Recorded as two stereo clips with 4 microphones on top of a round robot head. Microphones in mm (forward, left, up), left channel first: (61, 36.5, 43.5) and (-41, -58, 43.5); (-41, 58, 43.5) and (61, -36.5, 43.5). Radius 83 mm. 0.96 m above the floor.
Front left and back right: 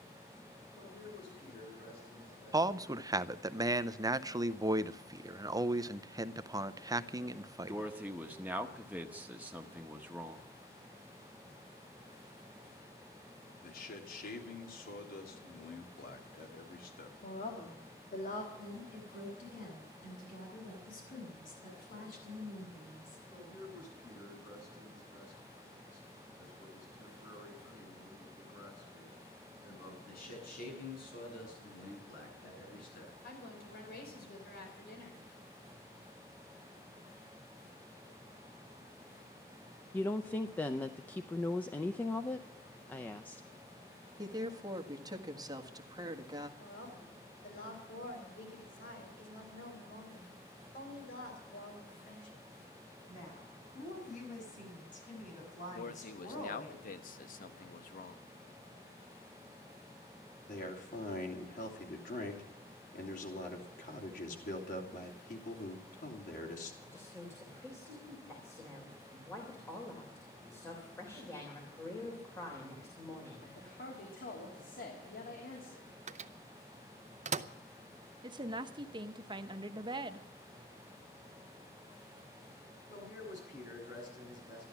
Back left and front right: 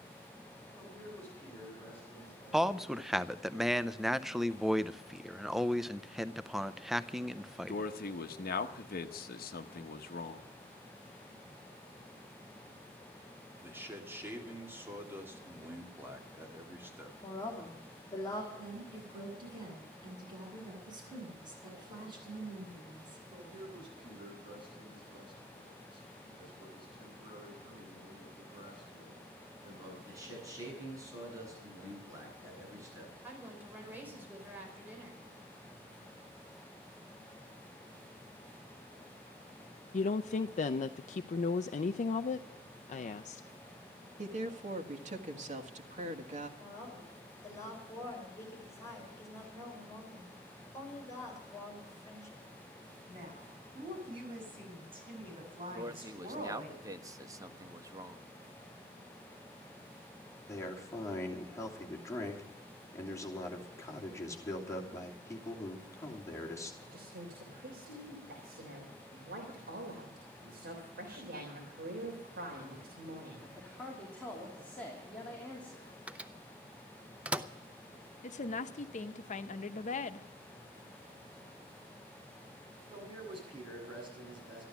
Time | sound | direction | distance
0.8 | a man speaking | 60° left | 8 m
2.5 | a man speaking | 130° right | 0.6 m
7.7 | a man speaking | 145° left | 0.9 m
13.6 | a man speaking | 30° left | 2.5 m
17.2 | a woman speaking | 70° left | 3 m
18.6 | a woman speaking | 15° left | 8 m
23.3 | a man speaking | 15° left | 10 m
30.1 | a man speaking | 25° left | 9 m
33.2 | a woman speaking | 35° left | 5 m
39.9 | a woman speaking | 120° left | 0.6 m
44.2 | a woman speaking | 75° right | 1.6 m
46.6 | a woman speaking | 65° left | 6 m
53.1 | a woman speaking | 10° left | 7.5 m
55.8 | a man speaking | 25° left | 1.1 m
60.5 | a man speaking | 70° left | 3 m
66.8 | a woman speaking | 30° right | 3.5 m
73.4 | a man speaking | 55° left | 3 m
76.1 | a microwave | 125° right | 0.7 m
78.2 | a woman speaking | 165° left | 0.9 m
82.9 | a man speaking | 10° left | 7.5 m